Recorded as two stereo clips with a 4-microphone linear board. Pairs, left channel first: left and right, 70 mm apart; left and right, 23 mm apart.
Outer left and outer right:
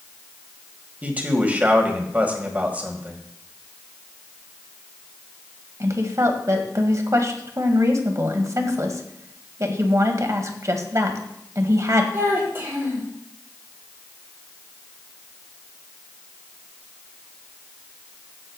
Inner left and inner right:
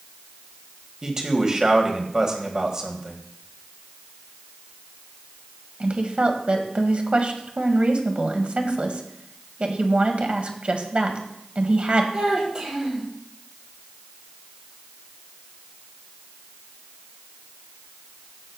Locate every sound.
1.0 s a man speaking: 25° right (ahead or behind), 1.8 m
5.8 s a woman speaking: 50° right (ahead or behind), 1.5 m
12.1 s a child speaking: 30° right (ahead or behind), 6.5 m